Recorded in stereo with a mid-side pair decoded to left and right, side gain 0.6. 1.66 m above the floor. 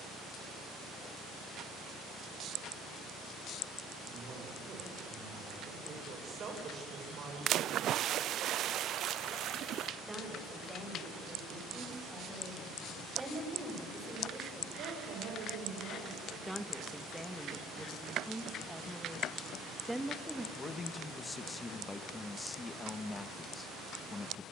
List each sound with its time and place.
4.1 s a man speaking: 40° right, 6 m
6.0 s a woman speaking: 45° right, 7 m
7.5 s a splash: 55° right, 0.6 m
10.1 s a woman speaking: 10° right, 9.5 m
14.8 s a woman speaking: 65° right, 5.5 m
16.4 s a woman speaking: 5° right, 2 m
20.6 s a man speaking: 20° left, 1.8 m